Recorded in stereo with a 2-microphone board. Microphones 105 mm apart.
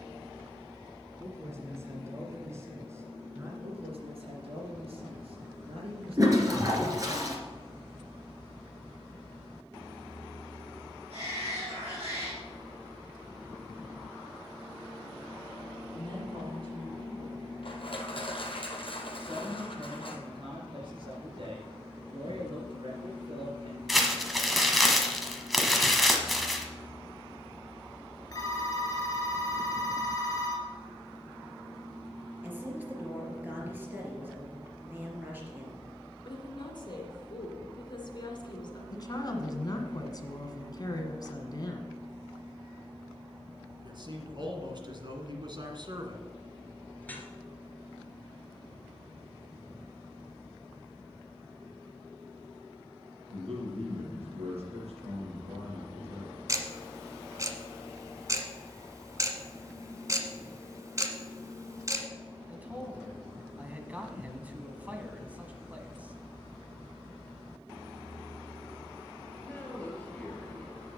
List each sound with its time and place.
1.2 s a man speaking: 25° right (ahead or behind), 2 m
3.6 s a man speaking: 65° right (ahead or behind), 3 m
6.2 s a toilet flushing: 35° right (ahead or behind), 2 m
11.1 s a shout: 70° right (ahead or behind), 4.5 m
15.9 s a woman speaking: 55° right (ahead or behind), 5.5 m
17.6 s crushing: 55° left (ahead or behind), 1.8 m
19.2 s a man speaking: 55° right (ahead or behind), 3 m
23.9 s crumpling: centre (ahead or behind), 1.4 m
28.3 s a phone ringing: 35° left (ahead or behind), 2.5 m
32.4 s a woman speaking: 15° right (ahead or behind), 3.5 m
36.2 s a woman speaking: 50° left (ahead or behind), 2 m
38.9 s a woman speaking: 40° left (ahead or behind), 1.4 m
43.8 s a man speaking: 50° right (ahead or behind), 1.7 m
47.0 s dripping: 15° left (ahead or behind), 2.5 m
53.3 s a man speaking: 70° right (ahead or behind), 4.5 m
56.5 s ticking: 30° right (ahead or behind), 1.2 m
62.5 s a man speaking: 15° right (ahead or behind), 1.1 m
69.4 s a woman speaking: 15° left (ahead or behind), 3 m